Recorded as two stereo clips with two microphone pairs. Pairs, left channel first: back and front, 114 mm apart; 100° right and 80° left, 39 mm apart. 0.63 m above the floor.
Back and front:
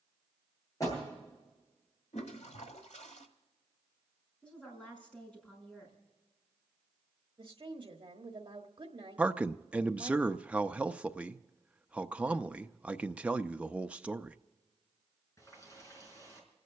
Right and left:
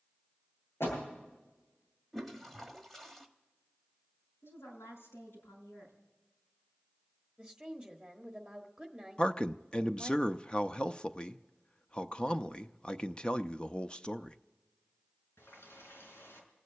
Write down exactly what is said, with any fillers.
This was our last stage upon the earth. The stranger then, with a loud good night, Hearken and observe how healthily, how calmly I can tell you the whole story.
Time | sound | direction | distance
0.8 | a door slam | 120° right | 9.5 m
2.1 | a toilet flushing | 170° left | 1.4 m
4.4 | a woman speaking | 100° right | 6 m
7.4 | a woman speaking | 5° right | 1.3 m
9.2 | a man speaking | 70° right | 0.5 m
15.4 | a running tap | 120° right | 4.5 m